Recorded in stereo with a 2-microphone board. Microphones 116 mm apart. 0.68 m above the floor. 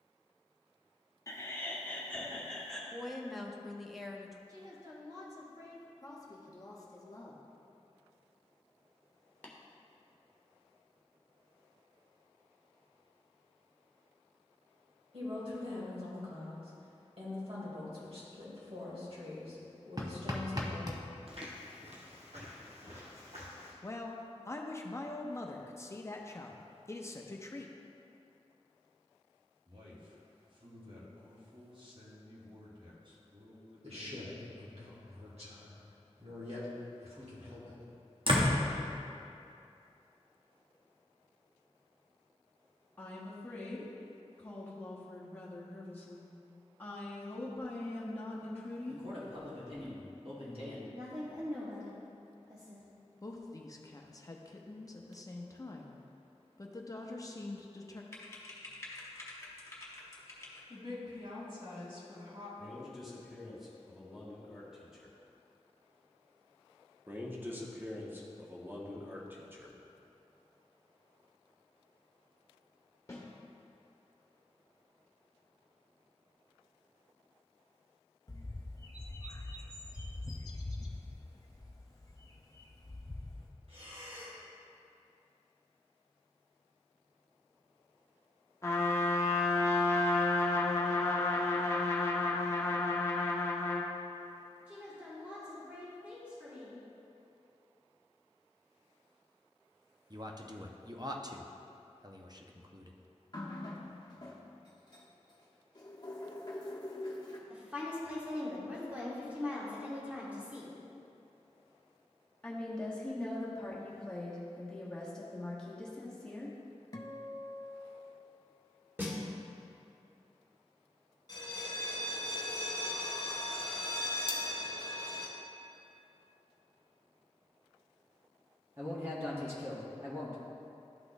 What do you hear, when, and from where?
1.3 s laughter: 30° left (ahead or behind), 0.8 m; by 2.8 s 5° left (ahead or behind), 1.6 m
2.9 s a woman speaking: centre (ahead or behind), 0.6 m
4.5 s a woman speaking: 30° right (ahead or behind), 1.4 m
6.0 s a woman speaking: 30° left (ahead or behind), 1.0 m
9.4 s tapping: 15° left (ahead or behind), 0.9 m
15.1 s a woman speaking: 60° right (ahead or behind), 2.5 m
20.0 s hammering: 35° right (ahead or behind), 0.8 m
21.3 s footsteps: 60° right (ahead or behind), 1.4 m; by 23.7 s 65° right (ahead or behind), 3 m
23.8 s a man speaking: 25° left (ahead or behind), 0.5 m
29.7 s a man speaking: 45° right (ahead or behind), 1.4 m
33.8 s a man speaking: 65° right (ahead or behind), 2 m
38.3 s a door slam: 45° right (ahead or behind), 0.8 m
43.0 s a woman speaking: 15° left (ahead or behind), 1.2 m
48.9 s a man speaking: 55° right (ahead or behind), 1.7 m
50.9 s a woman speaking: 30° right (ahead or behind), 1.0 m
53.2 s a woman speaking: 30° left (ahead or behind), 0.6 m
58.1 s typing on a keyboard: 25° left (ahead or behind), 1.3 m
60.7 s a woman speaking: 45° right (ahead or behind), 2.5 m
62.6 s a man speaking: centre (ahead or behind), 1.7 m
67.1 s a man speaking: 15° right (ahead or behind), 1.0 m
73.1 s a snare drum: 25° left (ahead or behind), 1.3 m
78.3 s a bird: 35° left (ahead or behind), 0.7 m
83.7 s breathing: 55° right (ahead or behind), 1.8 m
88.6 s a trumpet: 25° left (ahead or behind), 0.7 m
94.7 s a woman speaking: 15° right (ahead or behind), 1.7 m
100.1 s a man speaking: 35° right (ahead or behind), 0.5 m
103.3 s a running tap: 35° left (ahead or behind), 0.9 m
107.5 s a woman speaking: 15° right (ahead or behind), 1.7 m
112.4 s a woman speaking: 5° left (ahead or behind), 1.3 m
116.9 s a guitar: 35° left (ahead or behind), 0.6 m
119.0 s a snare drum: 20° right (ahead or behind), 1.4 m
121.3 s a bell: 35° left (ahead or behind), 1.4 m
124.3 s cutlery clinking: 50° right (ahead or behind), 0.7 m
128.8 s a man speaking: 20° right (ahead or behind), 1.2 m